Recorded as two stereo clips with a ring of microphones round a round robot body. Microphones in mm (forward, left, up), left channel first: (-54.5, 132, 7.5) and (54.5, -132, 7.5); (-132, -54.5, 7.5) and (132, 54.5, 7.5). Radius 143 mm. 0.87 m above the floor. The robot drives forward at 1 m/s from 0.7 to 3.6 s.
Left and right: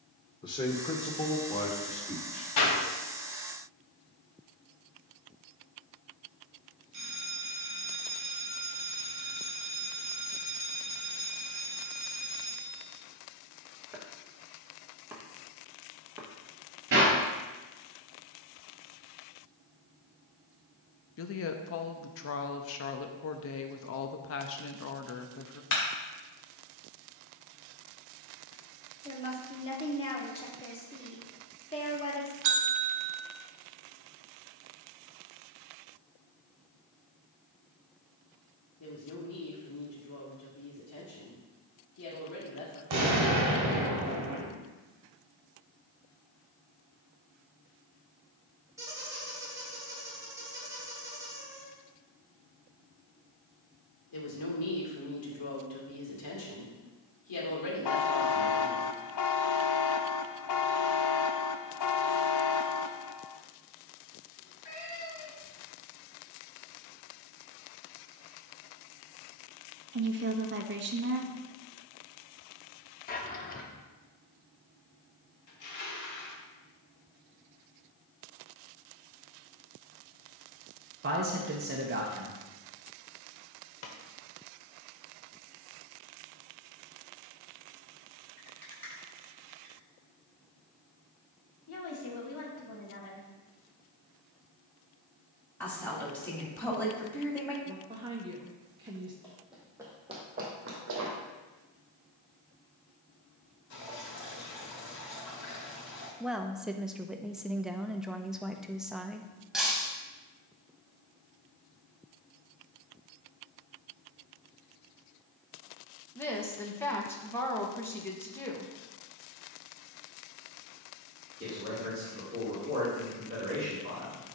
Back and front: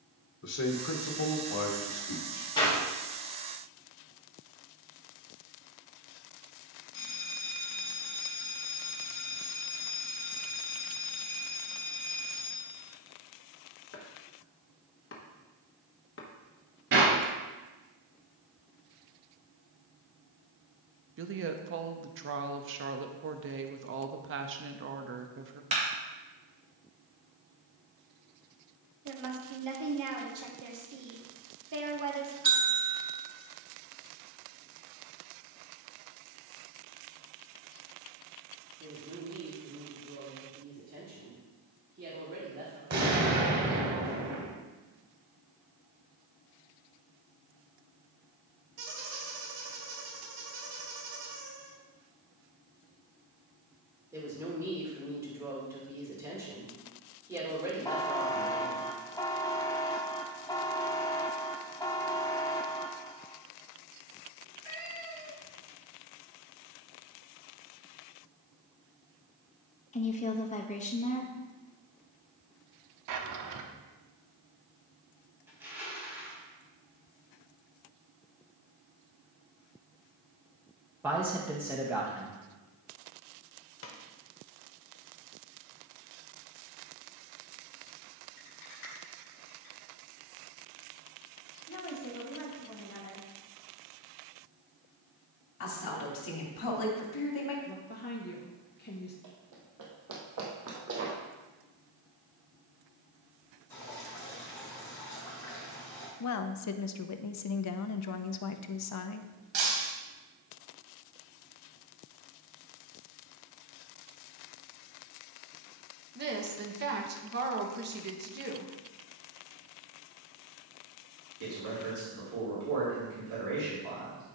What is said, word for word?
The same principle applies to speech. Juliet followed the trial of Charlotte Corday with all the passionate ardor of her. There must be nothing now to check their speed. Fair weather. There was no need for me to draw his attention. He had already left the There was no need for me to draw Topia's attention. He had already left our island. Can you feel the vibration there? Spies had been set about him. We always say what we like to one another. Ask how to sing in public for fear they might look behind you. Can you... Well, said Mister Whitney, sitting down and drawing his wife to his side. This, in fact, Varro proceeded to do. Gives reference to the full report in the Confederation file.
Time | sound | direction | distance
0.4 | a man speaking | straight behind | 0.9 m
2.6 | a clap | 125° left | 4 m
6.9 | a bell | 145° right | 1.8 m
13.9 | chopping | 145° right | 1.2 m
16.9 | a clap | 20° right | 3.5 m
21.2 | a woman speaking | 70° left | 0.6 m
25.7 | a clap | 90° left | 2.5 m
29.1 | a woman speaking | 40° left | 1.7 m
32.4 | a bell | 50° right | 1.0 m
38.8 | a woman speaking | 75° left | 1.9 m
42.9 | an explosion | 30° right | 1.9 m
48.8 | a squeak | 10° left | 2.5 m
54.1 | a woman speaking | 105° left | 2.5 m
57.9 | a buzzer | 125° left | 0.5 m
64.4 | a cat meowing | 50° left | 3.5 m
69.9 | a woman speaking | 100° right | 0.7 m
73.1 | a drawer | 50° left | 0.8 m
75.5 | crushing | 105° left | 1.7 m
81.0 | a man speaking | 55° right | 0.9 m
83.8 | a pop | 155° left | 1.1 m
88.4 | a rattle | 165° right | 2.5 m
91.7 | a woman speaking | 155° left | 2.5 m
95.6 | a woman speaking | 165° right | 2.5 m
97.7 | a woman speaking | 130° right | 0.9 m
99.2 | running footsteps | 30° left | 2.5 m
103.7 | dripping | 125° left | 4 m
106.2 | a woman speaking | 155° right | 0.6 m
109.5 | breaking glass | 20° left | 2.0 m
116.2 | a woman speaking | 35° left | 1.0 m
121.4 | a man speaking | straight ahead | 3 m